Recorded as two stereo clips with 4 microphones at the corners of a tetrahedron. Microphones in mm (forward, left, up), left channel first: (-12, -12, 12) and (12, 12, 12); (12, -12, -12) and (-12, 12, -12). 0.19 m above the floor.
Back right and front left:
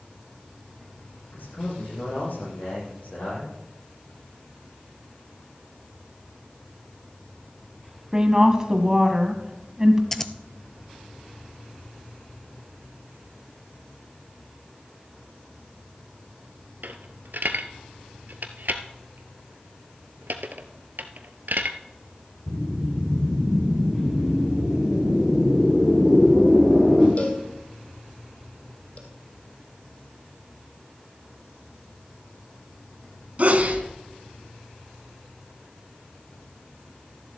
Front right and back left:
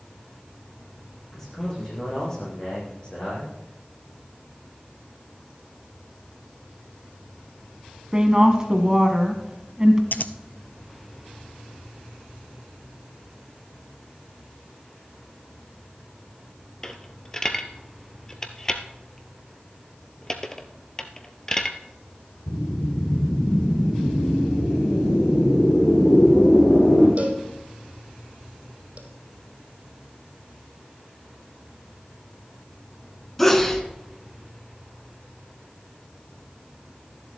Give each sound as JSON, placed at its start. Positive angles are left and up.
{"t": 1.3, "sound": "a man speaking", "azimuth_deg": -120, "distance_m": 9.0}
{"t": 8.1, "sound": "a woman speaking", "azimuth_deg": 95, "distance_m": 1.5}
{"t": 10.1, "sound": "scissors", "azimuth_deg": -60, "distance_m": 0.7}
{"t": 16.8, "sound": "a dropped coin", "azimuth_deg": 30, "distance_m": 1.1}
{"t": 22.5, "sound": "a whoosh", "azimuth_deg": -65, "distance_m": 4.5}
{"t": 27.2, "sound": "a cowbell", "azimuth_deg": 180, "distance_m": 2.0}
{"t": 33.4, "sound": "a sneeze", "azimuth_deg": 35, "distance_m": 1.7}